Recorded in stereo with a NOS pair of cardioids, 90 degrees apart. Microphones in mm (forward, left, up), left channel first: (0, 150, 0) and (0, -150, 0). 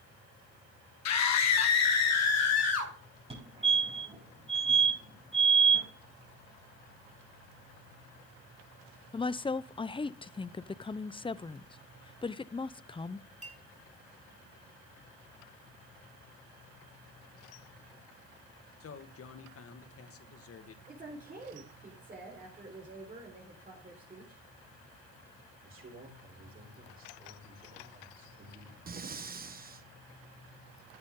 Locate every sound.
1.1 s a scream: 70° left, 1.4 m; by 2.9 s 60° left, 3.5 m
3.3 s a fire alarm: 20° right, 6.5 m
9.1 s a woman speaking: 15° left, 0.7 m
13.4 s a clink: 25° right, 2.5 m
18.8 s a man speaking: 50° left, 1.7 m
20.9 s a woman speaking: 25° right, 4.5 m
25.6 s a man speaking: 35° right, 6 m
28.9 s breathing: 30° right, 1.2 m